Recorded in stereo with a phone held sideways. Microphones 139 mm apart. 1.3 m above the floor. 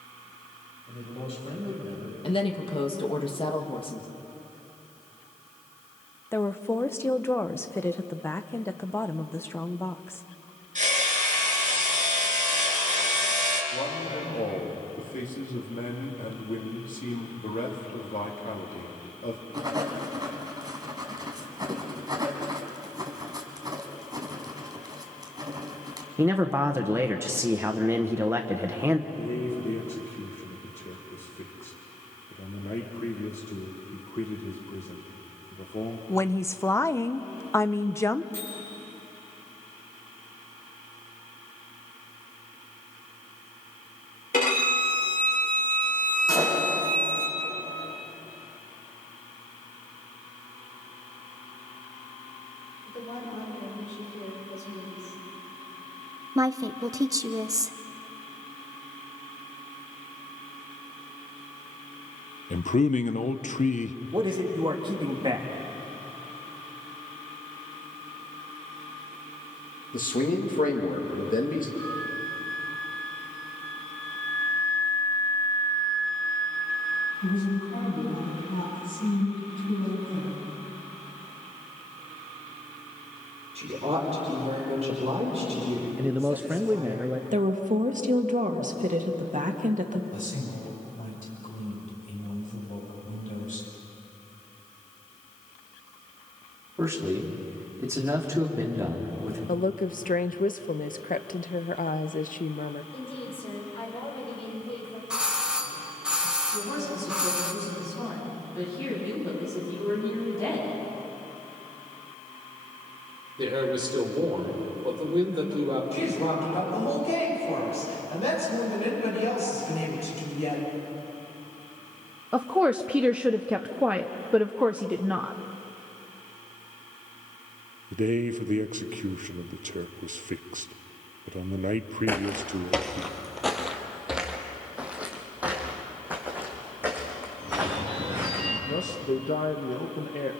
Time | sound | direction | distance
0.9 | a man speaking | 45° left (ahead or behind) | 7.5 m
2.2 | a woman speaking | 40° left (ahead or behind) | 1.9 m
6.3 | a woman speaking | 20° left (ahead or behind) | 0.8 m
10.8 | hammering | 65° right (ahead or behind) | 4 m
13.7 | a man speaking | 75° left (ahead or behind) | 2.5 m
19.5 | writing | 30° right (ahead or behind) | 2 m
26.2 | a man speaking | 20° right (ahead or behind) | 1.0 m
29.1 | a man speaking | 55° left (ahead or behind) | 1.8 m
36.1 | a woman speaking | 20° left (ahead or behind) | 0.7 m
38.3 | a microwave | 15° left (ahead or behind) | 4.5 m
44.3 | a violin | 85° left | 4.5 m
46.3 | a door slam | 25° left (ahead or behind) | 7.5 m
52.9 | a woman speaking | 60° left (ahead or behind) | 5.5 m
56.4 | a woman speaking | 25° right (ahead or behind) | 0.7 m
62.5 | a man speaking | 65° left (ahead or behind) | 0.6 m
64.1 | a man speaking | 35° right (ahead or behind) | 2 m
69.9 | a man speaking | 75° left (ahead or behind) | 2 m
71.8 | a flute | 30° left (ahead or behind) | 8.5 m
77.2 | a woman speaking | 80° left | 8 m
83.5 | a woman speaking | 50° right (ahead or behind) | 5 m
86.0 | a man speaking | 10° right (ahead or behind) | 0.5 m
87.3 | a woman speaking | 70° right (ahead or behind) | 1.8 m
90.1 | a man speaking | 70° left (ahead or behind) | 7.5 m
96.8 | a man speaking | 20° right (ahead or behind) | 3 m
99.5 | a woman speaking | 75° left (ahead or behind) | 0.7 m
102.9 | a woman speaking | 45° left (ahead or behind) | 5.5 m
105.1 | a doorbell | 5° right (ahead or behind) | 2 m
106.5 | a woman speaking | 25° left (ahead or behind) | 9.5 m
113.4 | a man speaking | 35° right (ahead or behind) | 4 m
115.9 | a woman speaking | 50° left (ahead or behind) | 6 m
122.3 | a woman speaking | 10° right (ahead or behind) | 0.5 m
127.9 | a man speaking | 65° right (ahead or behind) | 0.7 m
132.1 | footsteps | 15° left (ahead or behind) | 1.4 m
137.4 | a phone ringing | 45° right (ahead or behind) | 3.5 m
138.7 | a man speaking | 65° left (ahead or behind) | 1.0 m